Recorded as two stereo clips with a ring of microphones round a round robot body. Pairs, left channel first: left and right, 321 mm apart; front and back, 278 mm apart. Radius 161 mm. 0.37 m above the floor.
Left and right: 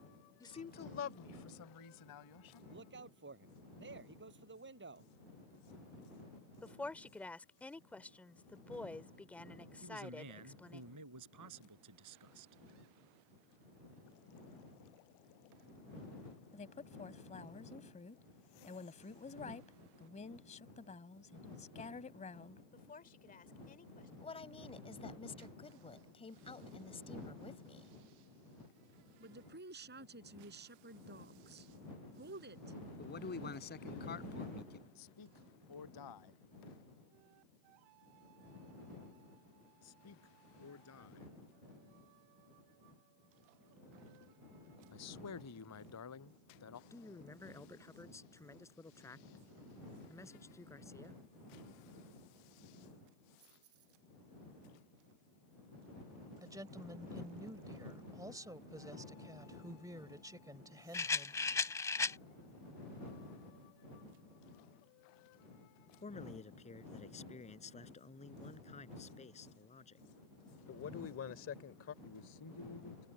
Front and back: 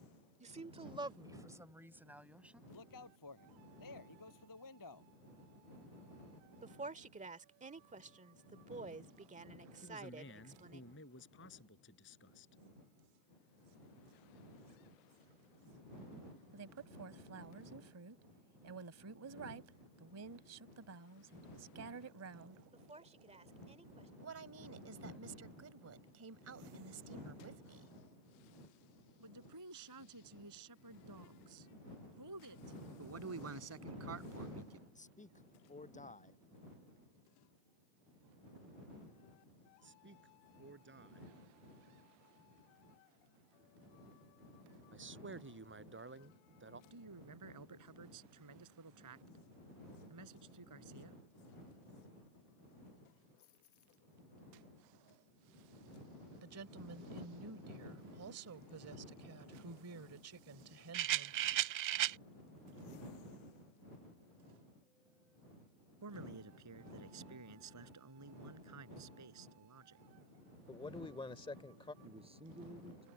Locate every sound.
0.4 s a woman speaking: 160° left; by 2.6 s 95° left
2.7 s a man speaking: 35° right
6.6 s a woman speaking: 170° left
9.8 s a man speaking: 55° right
16.5 s a woman speaking: 160° left
22.7 s a woman speaking: 130° left
24.2 s a woman speaking: 160° left
29.2 s a woman speaking: 150° right
33.0 s a man speaking: 150° left
35.0 s a man speaking: 65° left
39.8 s a man speaking: 135° left
44.9 s a man speaking: 135° left
46.9 s a man speaking: 170° left
53.4 s keys jangling: 40° right
56.4 s a woman speaking: 165° right
60.9 s a rattle: 170° left
66.0 s a man speaking: 160° left
70.7 s a man speaking: 65° left
72.0 s a man speaking: 110° left